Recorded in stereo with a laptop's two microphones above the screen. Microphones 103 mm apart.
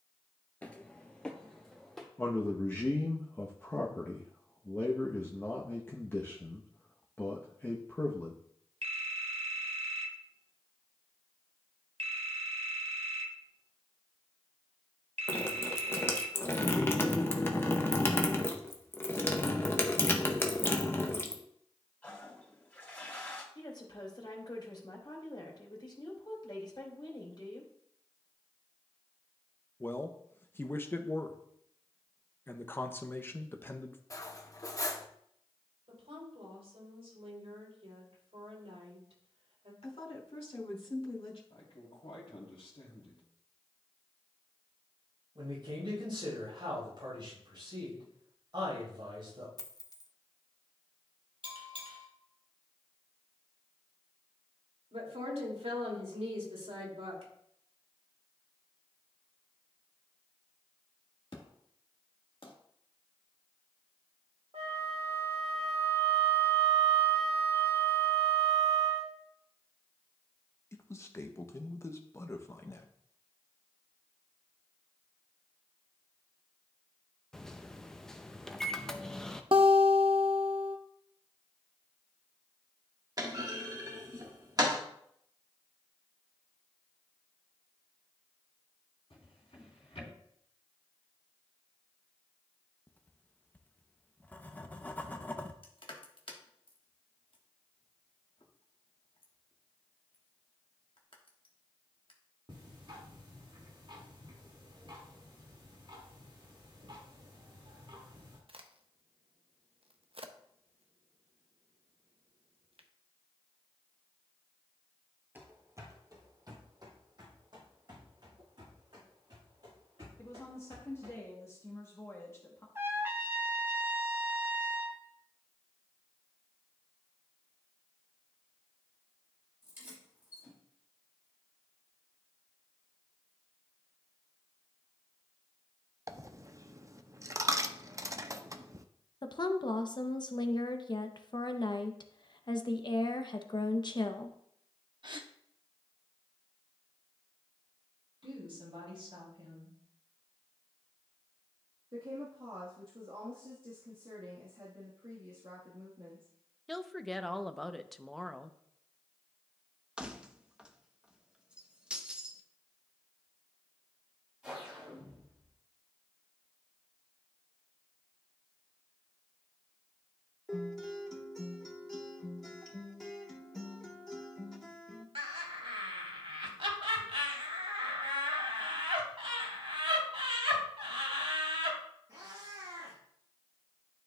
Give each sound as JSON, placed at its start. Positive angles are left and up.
{"t": 0.6, "sound": "footsteps", "side_deg": 15, "distance_m": 0.9}
{"t": 2.2, "sound": "a man speaking", "side_deg": 20, "distance_m": 0.8}
{"t": 8.8, "sound": "a phone ringing", "side_deg": -70, "distance_m": 1.1}
{"t": 15.3, "sound": "dripping", "side_deg": 25, "distance_m": 0.7}
{"t": 22.0, "sound": "a toilet flushing", "side_deg": 15, "distance_m": 2.5}
{"t": 23.6, "sound": "a woman speaking", "side_deg": 45, "distance_m": 3.0}
{"t": 29.8, "sound": "a man speaking", "side_deg": 20, "distance_m": 0.6}
{"t": 34.1, "sound": "cutlery clinking", "side_deg": 35, "distance_m": 0.8}
{"t": 35.9, "sound": "a woman speaking", "side_deg": -80, "distance_m": 3.0}
{"t": 39.8, "sound": "a woman speaking", "side_deg": 75, "distance_m": 3.0}
{"t": 41.5, "sound": "a man speaking", "side_deg": 70, "distance_m": 2.5}
{"t": 45.4, "sound": "a man speaking", "side_deg": -50, "distance_m": 4.5}
{"t": 49.6, "sound": "a dropped coin", "side_deg": 40, "distance_m": 0.6}
{"t": 51.4, "sound": "a bell", "side_deg": -60, "distance_m": 1.5}
{"t": 54.9, "sound": "a woman speaking", "side_deg": -85, "distance_m": 2.5}
{"t": 61.3, "sound": "an explosion", "side_deg": 60, "distance_m": 1.5}
{"t": 64.5, "sound": "a flute", "side_deg": -70, "distance_m": 1.4}
{"t": 70.7, "sound": "a man speaking", "side_deg": 30, "distance_m": 0.7}
{"t": 77.3, "sound": "a microwave", "side_deg": 5, "distance_m": 0.6}
{"t": 79.5, "sound": "a guitar", "side_deg": -60, "distance_m": 0.7}
{"t": 83.2, "sound": "a clunk", "side_deg": -40, "distance_m": 1.3}
{"t": 89.1, "sound": "a drawer", "side_deg": 75, "distance_m": 3.0}
{"t": 92.9, "sound": "writing", "side_deg": 15, "distance_m": 0.6}
{"t": 95.6, "sound": "crushing", "side_deg": 55, "distance_m": 1.2}
{"t": 102.5, "sound": "ticking", "side_deg": -50, "distance_m": 2.0}
{"t": 108.5, "sound": "a crack", "side_deg": -65, "distance_m": 0.6}
{"t": 115.3, "sound": "running footsteps", "side_deg": -20, "distance_m": 1.0}
{"t": 120.2, "sound": "a woman speaking", "side_deg": 25, "distance_m": 1.0}
{"t": 122.8, "sound": "a trumpet", "side_deg": -25, "distance_m": 0.9}
{"t": 129.6, "sound": "keys jangling", "side_deg": -15, "distance_m": 2.5}
{"t": 136.1, "sound": "a dropped coin", "side_deg": -35, "distance_m": 0.5}
{"t": 139.2, "sound": "a woman speaking", "side_deg": 45, "distance_m": 0.7}
{"t": 145.0, "sound": "a gasp", "side_deg": -50, "distance_m": 0.7}
{"t": 148.2, "sound": "a woman speaking", "side_deg": -50, "distance_m": 4.5}
{"t": 151.9, "sound": "a woman speaking", "side_deg": -50, "distance_m": 1.3}
{"t": 156.7, "sound": "a woman speaking", "side_deg": 0, "distance_m": 0.6}
{"t": 160.0, "sound": "keys jangling", "side_deg": -10, "distance_m": 0.8}
{"t": 164.4, "sound": "a whoosh", "side_deg": -10, "distance_m": 2.5}
{"t": 170.5, "sound": "a guitar", "side_deg": 0, "distance_m": 2.0}
{"t": 175.2, "sound": "laughter", "side_deg": -70, "distance_m": 3.0}
{"t": 182.1, "sound": "a cat meowing", "side_deg": -35, "distance_m": 3.0}